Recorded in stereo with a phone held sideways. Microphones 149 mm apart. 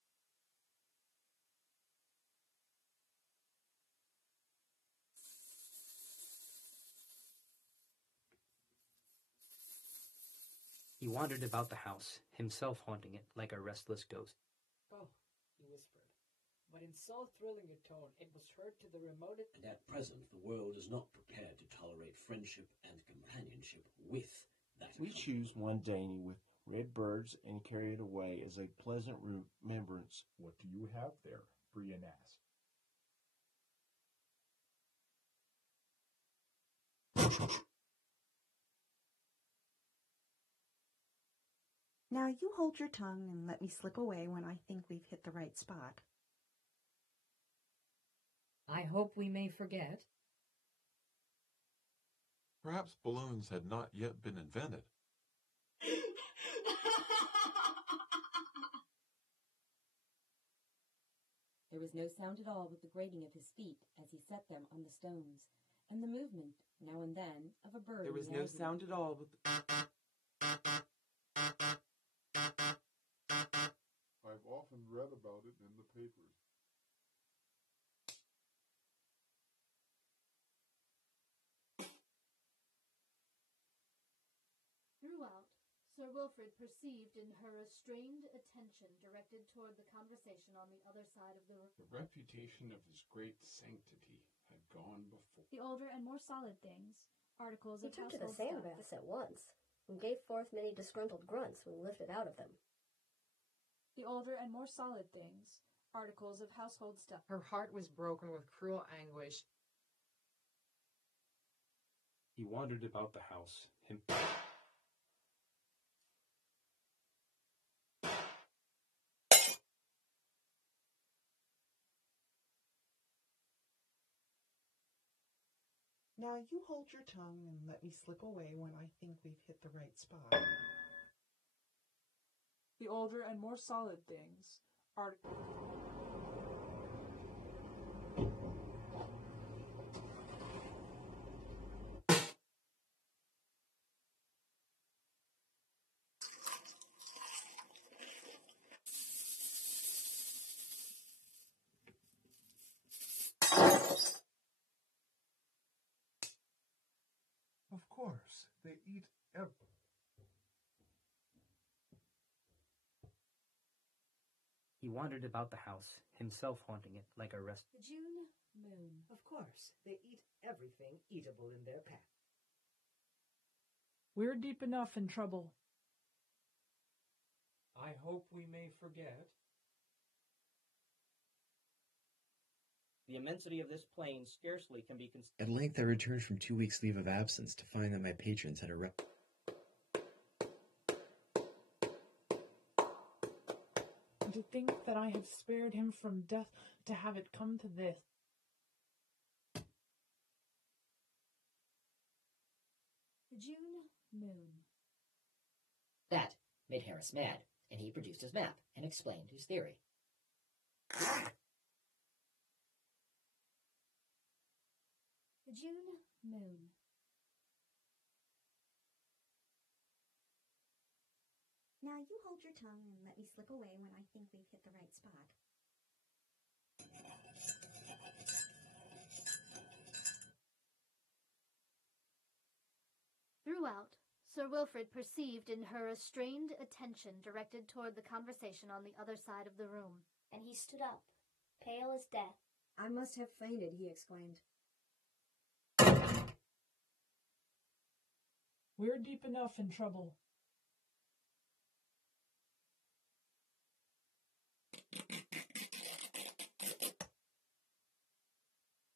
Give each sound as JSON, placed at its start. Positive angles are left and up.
{"t": 5.2, "sound": "a rattle", "side_deg": -20, "distance_m": 1.0}
{"t": 11.0, "sound": "a man speaking", "side_deg": 0, "distance_m": 0.6}
{"t": 14.9, "sound": "a man speaking", "side_deg": 50, "distance_m": 1.0}
{"t": 19.5, "sound": "a man speaking", "side_deg": -85, "distance_m": 1.5}
{"t": 25.0, "sound": "a man speaking", "side_deg": -45, "distance_m": 0.5}
{"t": 30.4, "sound": "a man speaking", "side_deg": -25, "distance_m": 1.0}
{"t": 37.2, "sound": "breathing", "side_deg": -50, "distance_m": 0.6}
{"t": 42.1, "sound": "a woman speaking", "side_deg": 15, "distance_m": 0.6}
{"t": 48.7, "sound": "a man speaking", "side_deg": -70, "distance_m": 0.6}
{"t": 52.6, "sound": "a man speaking", "side_deg": 5, "distance_m": 0.7}
{"t": 55.8, "sound": "laughter", "side_deg": 60, "distance_m": 1.0}
{"t": 61.7, "sound": "a woman speaking", "side_deg": -35, "distance_m": 1.1}
{"t": 68.0, "sound": "a woman speaking", "side_deg": 10, "distance_m": 0.7}
{"t": 69.5, "sound": "an alarm", "side_deg": -60, "distance_m": 1.6}
{"t": 74.2, "sound": "a man speaking", "side_deg": -75, "distance_m": 1.3}
{"t": 78.1, "sound": "a finger snap", "side_deg": 30, "distance_m": 0.6}
{"t": 81.8, "sound": "a snare drum", "side_deg": -50, "distance_m": 1.4}
{"t": 85.0, "sound": "a woman speaking", "side_deg": -70, "distance_m": 1.2}
{"t": 91.8, "sound": "a man speaking", "side_deg": -60, "distance_m": 1.6}
{"t": 95.5, "sound": "a woman speaking", "side_deg": 40, "distance_m": 0.6}
{"t": 97.8, "sound": "a woman speaking", "side_deg": 15, "distance_m": 1.0}
{"t": 104.0, "sound": "a woman speaking", "side_deg": -30, "distance_m": 0.8}
{"t": 107.3, "sound": "a woman speaking", "side_deg": -5, "distance_m": 0.9}
{"t": 112.4, "sound": "a man speaking", "side_deg": 45, "distance_m": 0.9}
{"t": 114.1, "sound": "a gunshot", "side_deg": -55, "distance_m": 1.5}
{"t": 119.3, "sound": "breaking glass", "side_deg": -50, "distance_m": 0.6}
{"t": 126.2, "sound": "a woman speaking", "side_deg": 55, "distance_m": 1.0}
{"t": 130.3, "sound": "a piano", "side_deg": 55, "distance_m": 0.6}
{"t": 132.8, "sound": "a woman speaking", "side_deg": 30, "distance_m": 0.8}
{"t": 135.2, "sound": "a door slam", "side_deg": -60, "distance_m": 1.2}
{"t": 142.1, "sound": "a snare drum", "side_deg": -5, "distance_m": 0.8}
{"t": 146.2, "sound": "chewing", "side_deg": -55, "distance_m": 0.5}
{"t": 148.9, "sound": "a rattle", "side_deg": -55, "distance_m": 0.7}
{"t": 153.4, "sound": "breaking glass", "side_deg": 20, "distance_m": 1.2}
{"t": 156.2, "sound": "a finger snap", "side_deg": -15, "distance_m": 0.6}
{"t": 157.7, "sound": "a man speaking", "side_deg": -15, "distance_m": 0.8}
{"t": 159.6, "sound": "footsteps", "side_deg": 30, "distance_m": 1.5}
{"t": 164.8, "sound": "a man speaking", "side_deg": -15, "distance_m": 0.5}
{"t": 167.7, "sound": "a woman speaking", "side_deg": -65, "distance_m": 1.7}
{"t": 169.1, "sound": "a man speaking", "side_deg": -60, "distance_m": 1.0}
{"t": 174.2, "sound": "a woman speaking", "side_deg": -10, "distance_m": 0.5}
{"t": 177.8, "sound": "a man speaking", "side_deg": -60, "distance_m": 1.3}
{"t": 183.1, "sound": "a man speaking", "side_deg": -45, "distance_m": 0.6}
{"t": 185.4, "sound": "a man speaking", "side_deg": -80, "distance_m": 0.5}
{"t": 189.0, "sound": "a clap", "side_deg": -30, "distance_m": 0.8}
{"t": 194.3, "sound": "a woman speaking", "side_deg": -55, "distance_m": 1.1}
{"t": 199.6, "sound": "a thud", "side_deg": -10, "distance_m": 0.6}
{"t": 203.3, "sound": "a woman speaking", "side_deg": 45, "distance_m": 0.6}
{"t": 206.1, "sound": "a man speaking", "side_deg": -55, "distance_m": 0.9}
{"t": 210.9, "sound": "a zipper", "side_deg": -15, "distance_m": 0.6}
{"t": 215.5, "sound": "a woman speaking", "side_deg": -50, "distance_m": 1.3}
{"t": 221.8, "sound": "a woman speaking", "side_deg": -75, "distance_m": 1.0}
{"t": 226.8, "sound": "cutlery clinking", "side_deg": -55, "distance_m": 0.6}
{"t": 233.5, "sound": "a woman speaking", "side_deg": -5, "distance_m": 0.5}
{"t": 240.3, "sound": "a woman speaking", "side_deg": 55, "distance_m": 1.1}
{"t": 242.8, "sound": "a woman speaking", "side_deg": 80, "distance_m": 0.9}
{"t": 245.8, "sound": "a door slam", "side_deg": -25, "distance_m": 1.0}
{"t": 248.8, "sound": "a woman speaking", "side_deg": 50, "distance_m": 1.1}
{"t": 254.7, "sound": "tearing paper", "side_deg": -50, "distance_m": 0.6}
{"t": 257.0, "sound": "tapping", "side_deg": 10, "distance_m": 0.6}